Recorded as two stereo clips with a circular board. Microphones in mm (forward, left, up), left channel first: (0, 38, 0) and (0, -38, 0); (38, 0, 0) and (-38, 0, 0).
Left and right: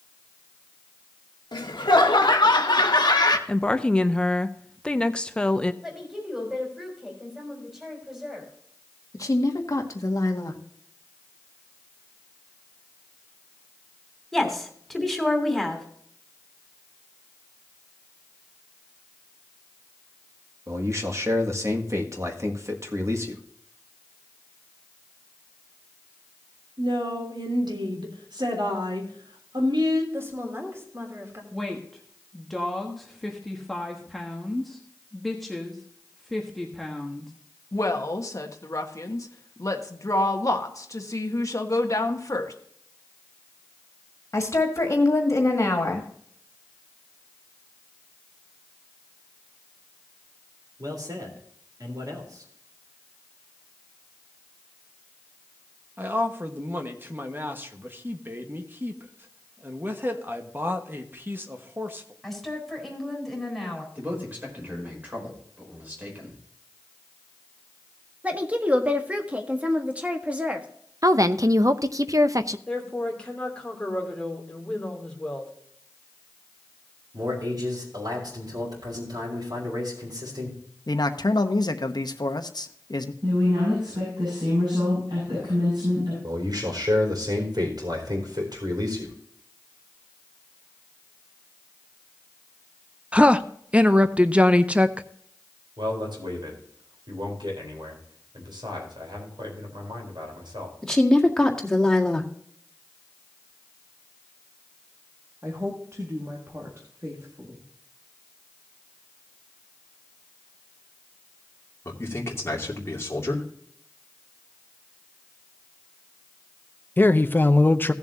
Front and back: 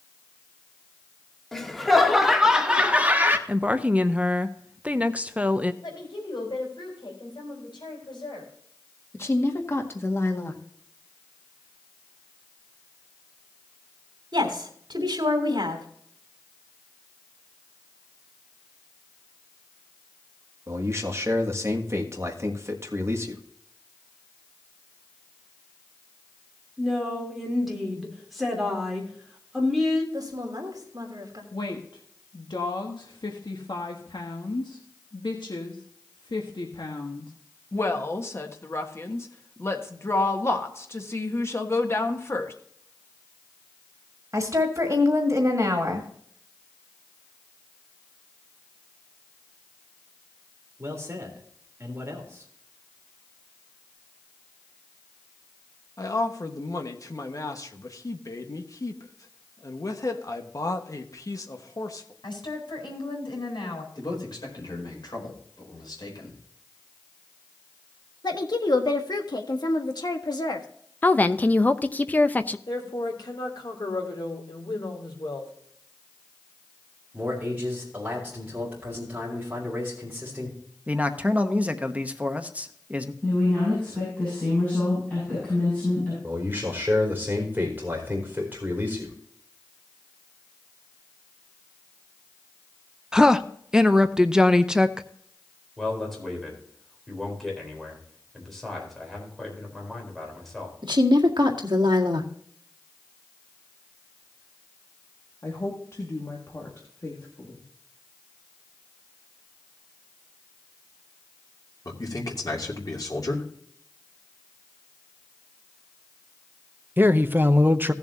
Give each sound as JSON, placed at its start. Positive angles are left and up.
{"t": 1.5, "sound": "laughter", "azimuth_deg": 85, "distance_m": 1.8}
{"t": 3.5, "sound": "a woman speaking", "azimuth_deg": 145, "distance_m": 0.6}
{"t": 5.8, "sound": "a woman speaking", "azimuth_deg": -10, "distance_m": 4.5}
{"t": 9.1, "sound": "a woman speaking", "azimuth_deg": 50, "distance_m": 1.8}
{"t": 14.3, "sound": "a woman speaking", "azimuth_deg": 180, "distance_m": 2.5}
{"t": 20.7, "sound": "a man speaking", "azimuth_deg": -130, "distance_m": 1.8}
{"t": 26.8, "sound": "a woman speaking", "azimuth_deg": -90, "distance_m": 3.5}
{"t": 30.1, "sound": "a woman speaking", "azimuth_deg": -145, "distance_m": 3.0}
{"t": 31.5, "sound": "a woman speaking", "azimuth_deg": 0, "distance_m": 1.3}
{"t": 37.7, "sound": "a woman speaking", "azimuth_deg": 50, "distance_m": 1.5}
{"t": 44.3, "sound": "a woman speaking", "azimuth_deg": 135, "distance_m": 1.7}
{"t": 50.8, "sound": "a man speaking", "azimuth_deg": -125, "distance_m": 3.0}
{"t": 56.0, "sound": "a man speaking", "azimuth_deg": -35, "distance_m": 1.3}
{"t": 62.2, "sound": "a woman speaking", "azimuth_deg": 0, "distance_m": 4.0}
{"t": 64.0, "sound": "a man speaking", "azimuth_deg": -25, "distance_m": 4.5}
{"t": 68.2, "sound": "a woman speaking", "azimuth_deg": -20, "distance_m": 1.4}
{"t": 71.0, "sound": "a woman speaking", "azimuth_deg": -65, "distance_m": 0.7}
{"t": 72.7, "sound": "a man speaking", "azimuth_deg": 15, "distance_m": 3.0}
{"t": 77.1, "sound": "a man speaking", "azimuth_deg": -105, "distance_m": 3.5}
{"t": 80.9, "sound": "a man speaking", "azimuth_deg": 110, "distance_m": 0.9}
{"t": 83.2, "sound": "a woman speaking", "azimuth_deg": -70, "distance_m": 7.0}
{"t": 86.2, "sound": "a man speaking", "azimuth_deg": -110, "distance_m": 4.0}
{"t": 93.1, "sound": "a woman speaking", "azimuth_deg": -115, "distance_m": 0.5}
{"t": 95.8, "sound": "a man speaking", "azimuth_deg": -85, "distance_m": 4.0}
{"t": 100.8, "sound": "a woman speaking", "azimuth_deg": 170, "distance_m": 1.7}
{"t": 105.4, "sound": "a woman speaking", "azimuth_deg": -45, "distance_m": 1.8}
{"t": 111.8, "sound": "a man speaking", "azimuth_deg": 35, "distance_m": 2.5}
{"t": 117.0, "sound": "a man speaking", "azimuth_deg": 135, "distance_m": 0.6}